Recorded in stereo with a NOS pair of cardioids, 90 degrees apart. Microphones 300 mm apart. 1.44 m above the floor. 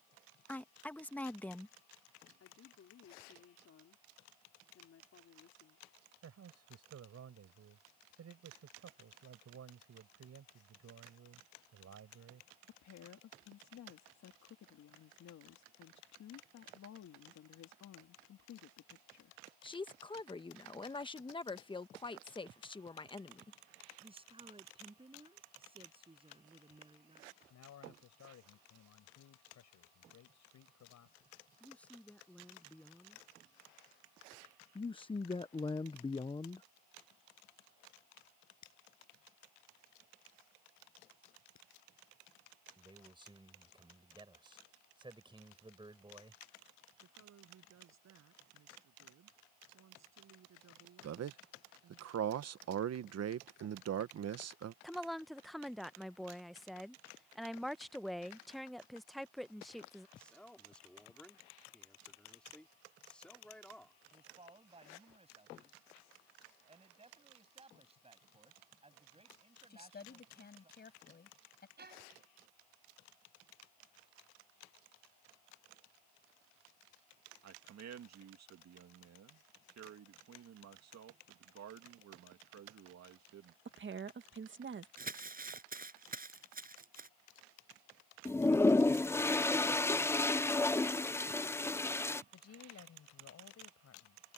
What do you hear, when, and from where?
0.5 s a woman speaking: 5° left
2.4 s a woman speaking: 50° left
6.2 s a man speaking: 55° right
12.7 s a woman speaking: 65° left
19.6 s a woman speaking: 15° left
24.0 s a woman speaking: 15° right
27.5 s a man speaking: 65° left
31.6 s a man speaking: 5° left
34.8 s a man speaking: 15° left
38.6 s a finger snap: 60° left
42.8 s a man speaking: 15° right
47.0 s a woman speaking: 60° right
51.0 s a man speaking: 55° right
54.8 s a woman speaking: straight ahead
60.2 s a man speaking: 5° left
64.0 s a man speaking: 20° right
69.7 s a woman speaking: 35° left
71.8 s a violin: 35° right
77.4 s a man speaking: 60° right
83.7 s a woman speaking: 40° right
85.0 s crumpling: 30° right
88.2 s a toilet flushing: 10° left
92.3 s a woman speaking: 55° left